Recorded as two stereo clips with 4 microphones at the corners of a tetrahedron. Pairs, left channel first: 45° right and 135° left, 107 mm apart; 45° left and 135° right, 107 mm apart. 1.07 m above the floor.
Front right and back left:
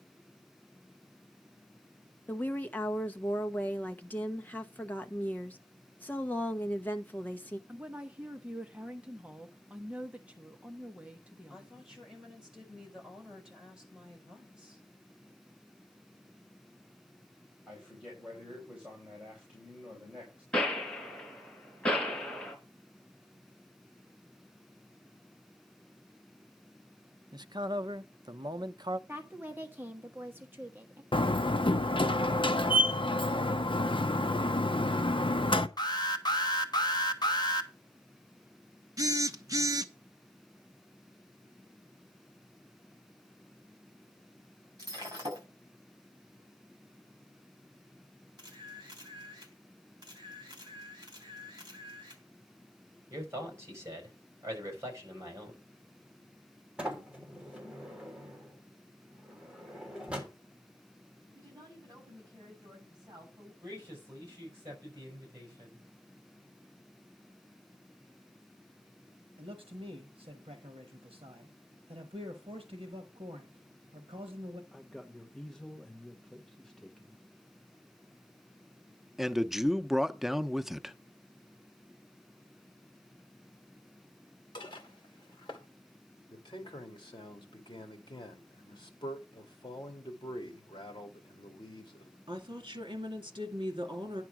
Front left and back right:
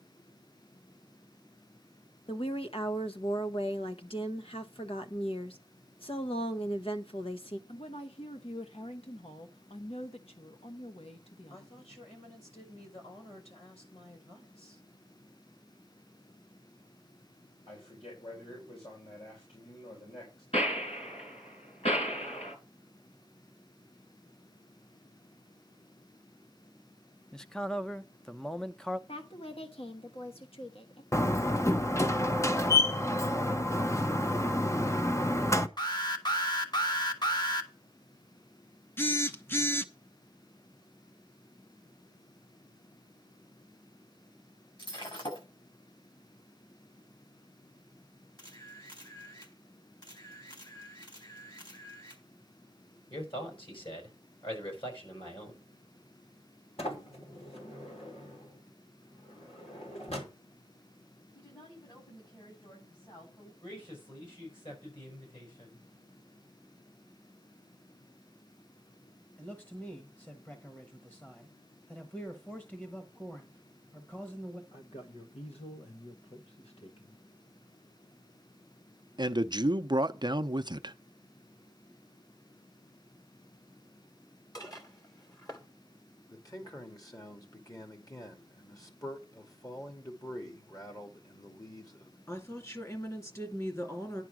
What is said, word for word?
The weary hours wore away like dim, half-forgotten years. So long and eventful they seemed. And when I hear of you at Harrington Hall, I know that you are on your way to the island. I thought your Eminence did me the honor to ask my advice. I forget whether it was on that afternoon or the next. Miss Conover, the moment Carl... Back the way they came, the boys retreated. Your thoughts, he said, are the reflection of my own. He did not even open the carriage door himself. Graciously, she accepted the invitation. It looks to me, said Breckenridge with a sigh, that if we are forced to give up Goring, or causing the way... I've got your easel and your place is taken. And a Jew brought down with it. Tinkering sounds began again, and a spurt of falling debris rattled in the leaves of... I thought your Eminence did me the honor...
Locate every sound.
2.3 s a woman speaking: 25° left, 1.1 m
7.7 s a woman speaking: 60° left, 1.1 m
11.5 s a woman speaking: 55° left, 5 m
17.7 s a man speaking: 55° left, 4.5 m
20.5 s a gunshot: 35° left, 3.5 m
27.3 s a man speaking: 125° left, 0.6 m
29.1 s a woman speaking: 65° left, 1.4 m
31.1 s a door slam: 15° right, 0.7 m
35.8 s an alarm: straight ahead, 1.2 m
39.0 s a phone buzzing: 105° left, 0.8 m
44.8 s breaking glass: 80° left, 7.5 m
48.4 s a camera shutter: 90° left, 3.5 m
53.1 s a man speaking: 75° left, 5 m
56.8 s a sliding door: 55° left, 3 m
61.3 s a woman speaking: 80° left, 7 m
63.6 s a man speaking: 75° left, 5.5 m
69.4 s a man speaking: 115° left, 1.2 m
74.7 s a man speaking: 40° left, 1.1 m
79.2 s a man speaking: 140° right, 0.6 m
84.5 s dishes clattering: 5° right, 2.5 m
86.3 s a man speaking: 10° right, 2.5 m
92.3 s a woman speaking: 100° left, 2.5 m